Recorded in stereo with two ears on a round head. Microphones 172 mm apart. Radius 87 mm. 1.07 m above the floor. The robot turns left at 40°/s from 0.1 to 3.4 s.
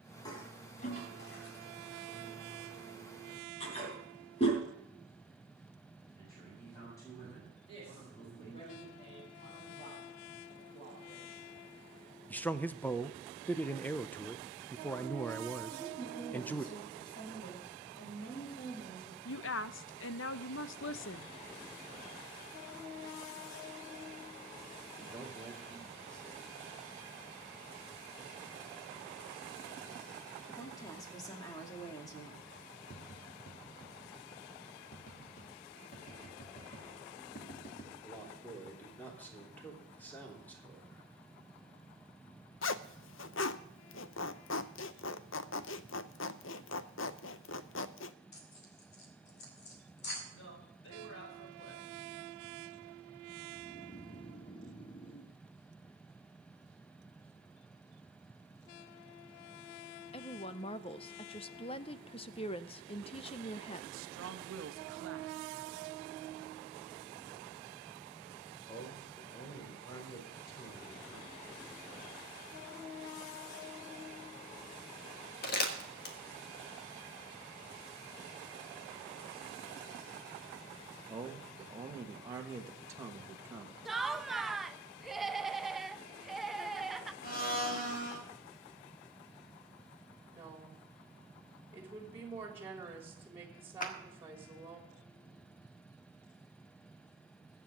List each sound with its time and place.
0.2 s a toilet flushing: 20° left (ahead or behind), 3.5 m; by 4.6 s 30° left (ahead or behind), 3.5 m
6.2 s a man speaking: 20° left (ahead or behind), 9 m
7.7 s a man speaking: 30° left (ahead or behind), 9 m
12.3 s a man speaking: 10° left (ahead or behind), 0.6 m
15.7 s a woman speaking: 50° left (ahead or behind), 5.5 m
19.2 s a woman speaking: 70° left (ahead or behind), 0.6 m
25.0 s a man speaking: 5° left (ahead or behind), 2.5 m
30.5 s a woman speaking: 20° left (ahead or behind), 2.5 m
32.9 s tapping: 45° left (ahead or behind), 2.5 m
38.0 s a man speaking: 10° left (ahead or behind), 3.5 m
42.6 s a zipper: 70° left (ahead or behind), 0.5 m
48.3 s tearing paper: 55° left (ahead or behind), 2.5 m
50.3 s a man speaking: 75° left (ahead or behind), 4 m
53.5 s snoring: 25° left (ahead or behind), 0.8 m
60.1 s a woman speaking: 30° left (ahead or behind), 0.5 m
63.9 s a woman speaking: 70° right (ahead or behind), 1.0 m
68.7 s a man speaking: 25° left (ahead or behind), 3.5 m
75.4 s crumpling: 50° left (ahead or behind), 1.5 m
81.1 s a man speaking: 15° right (ahead or behind), 1.7 m
83.8 s laughter: centre (ahead or behind), 0.8 m
87.2 s a blender: 55° left (ahead or behind), 2.5 m
90.3 s a woman speaking: 15° right (ahead or behind), 3.5 m
93.8 s a clap: 45° left (ahead or behind), 1.7 m